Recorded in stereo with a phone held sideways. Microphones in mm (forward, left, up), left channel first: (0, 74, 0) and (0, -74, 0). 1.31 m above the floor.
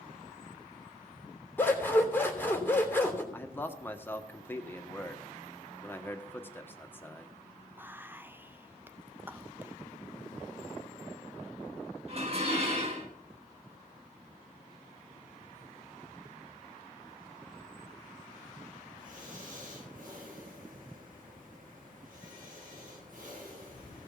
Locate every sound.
1.6 s scissors: 15° left (ahead or behind), 3 m
3.3 s a man speaking: 15° left (ahead or behind), 1.4 m
7.8 s whispering: 15° right (ahead or behind), 0.6 m
12.1 s dishes clattering: 45° right (ahead or behind), 5 m
19.0 s breathing: 65° right (ahead or behind), 6.5 m